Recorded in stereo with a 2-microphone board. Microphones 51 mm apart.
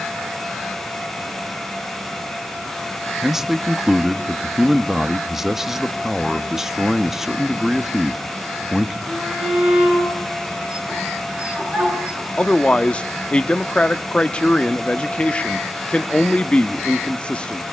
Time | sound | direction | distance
3.2 | a man speaking | 10° right (ahead or behind) | 0.9 m
9.1 | a shout | 20° right (ahead or behind) | 9.5 m
12.4 | a man speaking | 20° left (ahead or behind) | 0.9 m